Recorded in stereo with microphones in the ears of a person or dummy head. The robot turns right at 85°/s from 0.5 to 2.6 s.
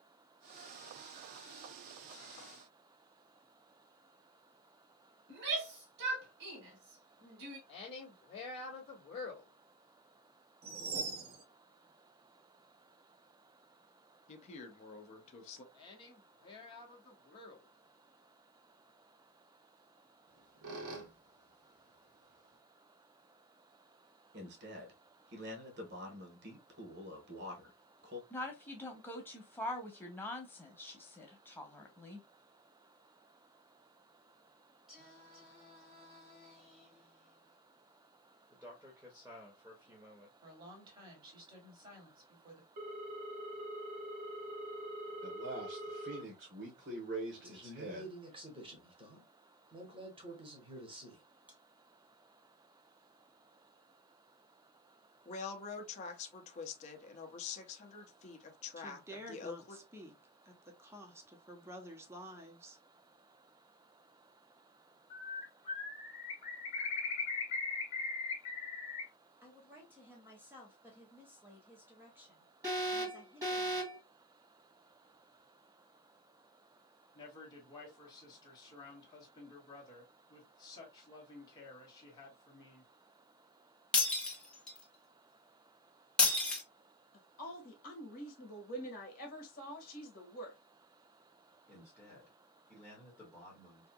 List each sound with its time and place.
5.3 s a shout: 55° right (ahead or behind), 1.6 m
7.7 s a woman speaking: 35° left (ahead or behind), 1.3 m
10.6 s a whoosh: 45° right (ahead or behind), 0.9 m
14.3 s a man speaking: 40° left (ahead or behind), 0.8 m
15.7 s a woman speaking: 25° left (ahead or behind), 1.2 m
20.3 s a squeak: 65° right (ahead or behind), 0.8 m
24.3 s a man speaking: 50° right (ahead or behind), 1.1 m
28.3 s a woman speaking: 10° left (ahead or behind), 0.6 m
34.9 s singing: centre (ahead or behind), 1.8 m
38.5 s a man speaking: 10° right (ahead or behind), 0.5 m
40.4 s a woman speaking: 20° right (ahead or behind), 1.9 m
42.8 s a ringtone: 45° right (ahead or behind), 0.5 m
45.2 s a man speaking: 55° right (ahead or behind), 0.9 m
47.4 s a man speaking: 20° right (ahead or behind), 0.8 m
51.5 s chewing: 5° right (ahead or behind), 1.1 m
55.2 s a woman speaking: 35° left (ahead or behind), 0.7 m
58.8 s a woman speaking: 10° right (ahead or behind), 0.5 m
65.1 s a bird: 25° left (ahead or behind), 1.2 m
69.4 s a woman speaking: 10° right (ahead or behind), 0.6 m
72.6 s an alarm: 15° right (ahead or behind), 2 m
77.1 s a man speaking: 20° left (ahead or behind), 1.5 m
83.9 s breaking glass: 5° left (ahead or behind), 1.0 m
87.1 s a woman speaking: 45° left (ahead or behind), 1.4 m
91.7 s a man speaking: 10° left (ahead or behind), 1.4 m